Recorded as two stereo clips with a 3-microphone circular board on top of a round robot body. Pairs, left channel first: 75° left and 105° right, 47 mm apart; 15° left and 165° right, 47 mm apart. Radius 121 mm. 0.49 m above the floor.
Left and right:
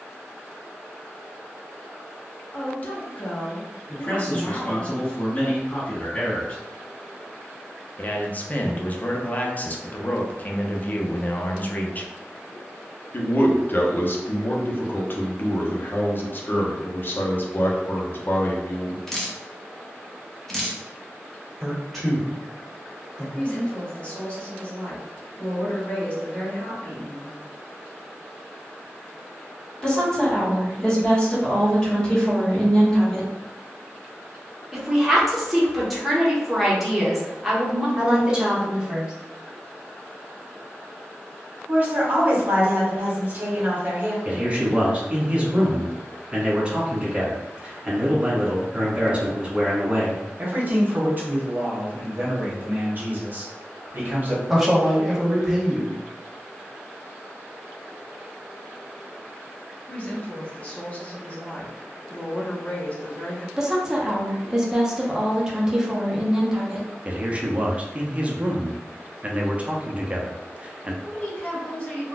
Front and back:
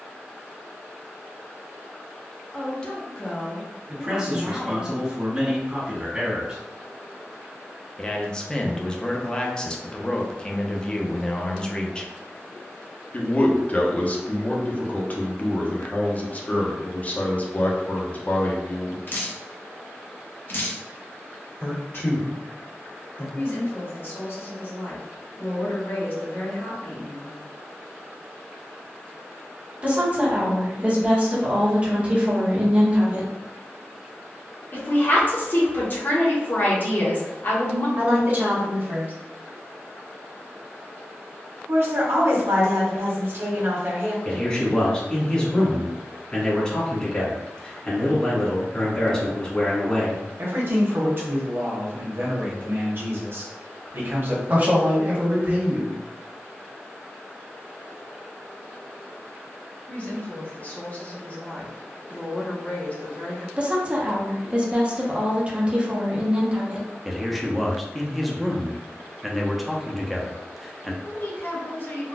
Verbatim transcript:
The press is responsible for many popular errors. It added spin to his vertical axis, but the rope came into view within arm's reach. It would, doubtless, be more difficult to endure than Howell's experiment over Silas Blackburn's body in the old Part two. Please influence the sources of his life. Will order raised the very heartbeat in him. The sunset hour is best of all the twenty-four in Nantucket. If we had to seek paternity for ideas, I would want... I like the child from the first. Of course, they're always glad to have the peasants taken off their hands. Yet here she was, in his room, and they were talking together, and little by little, her embarrassment was wearing away. Everything for which we love and venerate the man Jesus becomes a, how shall I ever repay you? Please influence the sources of his life. Will order raised the very... The sunset hour is best of all the twenty-four in Nantucket. Yet here she was, in his room, and they were talking together, and...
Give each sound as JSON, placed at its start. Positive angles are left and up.
{"t": 2.5, "sound": "a woman speaking", "azimuth_deg": 70, "distance_m": 1.0}
{"t": 3.9, "sound": "a man speaking", "azimuth_deg": 130, "distance_m": 1.8}
{"t": 8.0, "sound": "a man speaking", "azimuth_deg": 75, "distance_m": 0.7}
{"t": 13.1, "sound": "a man speaking", "azimuth_deg": 60, "distance_m": 0.9}
{"t": 19.1, "sound": "dripping", "azimuth_deg": 0, "distance_m": 1.0}
{"t": 21.6, "sound": "a man speaking", "azimuth_deg": -10, "distance_m": 1.9}
{"t": 23.4, "sound": "a woman speaking", "azimuth_deg": 20, "distance_m": 2.0}
{"t": 29.8, "sound": "a woman speaking", "azimuth_deg": 145, "distance_m": 1.6}
{"t": 34.7, "sound": "a woman speaking", "azimuth_deg": -15, "distance_m": 1.5}
{"t": 38.0, "sound": "a woman speaking", "azimuth_deg": -165, "distance_m": 1.4}
{"t": 41.7, "sound": "a woman speaking", "azimuth_deg": -155, "distance_m": 1.7}
{"t": 44.2, "sound": "a man speaking", "azimuth_deg": -50, "distance_m": 1.7}
{"t": 50.4, "sound": "a man speaking", "azimuth_deg": -140, "distance_m": 1.3}
{"t": 54.5, "sound": "a man speaking", "azimuth_deg": 175, "distance_m": 1.3}
{"t": 59.9, "sound": "a woman speaking", "azimuth_deg": 40, "distance_m": 1.3}
{"t": 63.6, "sound": "a woman speaking", "azimuth_deg": -160, "distance_m": 0.9}
{"t": 67.0, "sound": "a man speaking", "azimuth_deg": -75, "distance_m": 0.8}
{"t": 71.0, "sound": "a woman speaking", "azimuth_deg": 25, "distance_m": 1.8}